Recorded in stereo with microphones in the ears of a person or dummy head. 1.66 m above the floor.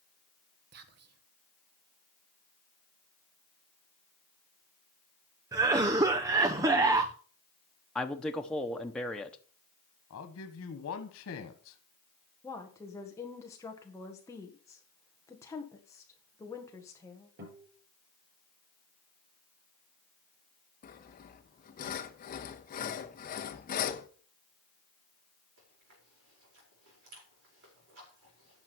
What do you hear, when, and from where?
0.7 s whispering: 55° right (ahead or behind), 1.3 m
5.5 s a cough: 20° right (ahead or behind), 0.5 m
8.0 s a man speaking: centre (ahead or behind), 1.0 m
10.1 s a man speaking: 70° left (ahead or behind), 1.4 m
12.4 s a woman speaking: 15° left (ahead or behind), 1.8 m
17.4 s a guitar: 45° right (ahead or behind), 6 m
20.8 s sawing: 40° left (ahead or behind), 1.0 m
25.6 s chewing: 70° right (ahead or behind), 4.5 m